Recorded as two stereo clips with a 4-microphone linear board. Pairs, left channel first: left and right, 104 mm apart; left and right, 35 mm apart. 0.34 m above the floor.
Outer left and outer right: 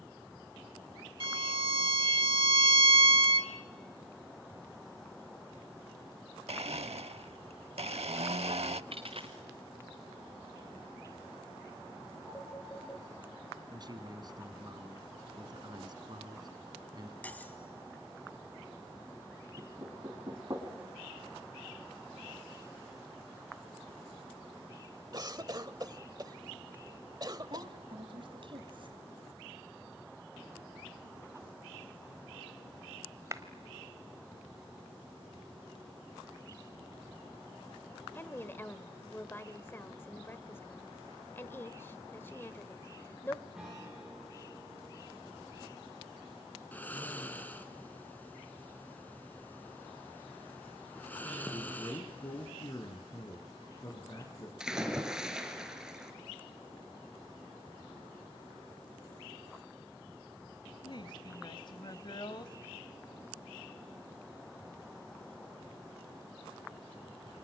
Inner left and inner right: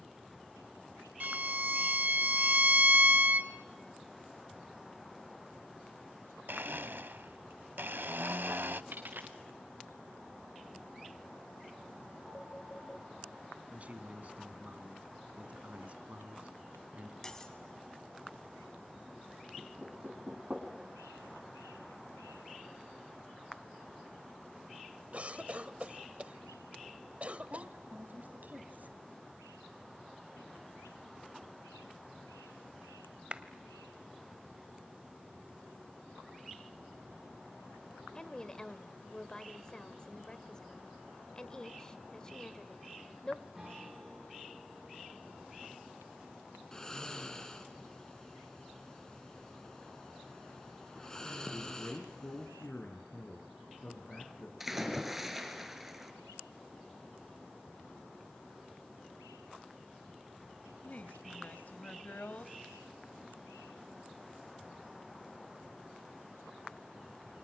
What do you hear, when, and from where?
1.2 s a violin: 55° right (ahead or behind), 0.7 m
6.5 s a blender: 80° right, 0.5 m
8.9 s a dropped coin: 65° right (ahead or behind), 2 m
12.2 s a phone ringing: 25° left (ahead or behind), 2.5 m
13.7 s a man speaking: 45° right (ahead or behind), 2.5 m
17.2 s cutlery clinking: 15° left (ahead or behind), 1.9 m
19.6 s knocking: 35° right (ahead or behind), 3 m
25.1 s a cough: 40° right (ahead or behind), 1.1 m
27.5 s a woman speaking: 55° right (ahead or behind), 2.5 m
33.3 s a clap: 30° right (ahead or behind), 1.4 m
38.1 s a woman speaking: 20° left (ahead or behind), 1.2 m
43.5 s a guitar: 5° right (ahead or behind), 8.5 m
46.7 s snoring: 15° left (ahead or behind), 2.5 m
51.5 s a man speaking: 40° left (ahead or behind), 4.5 m
54.6 s a splash: 5° right (ahead or behind), 2.5 m
60.8 s a woman speaking: 50° left (ahead or behind), 1.6 m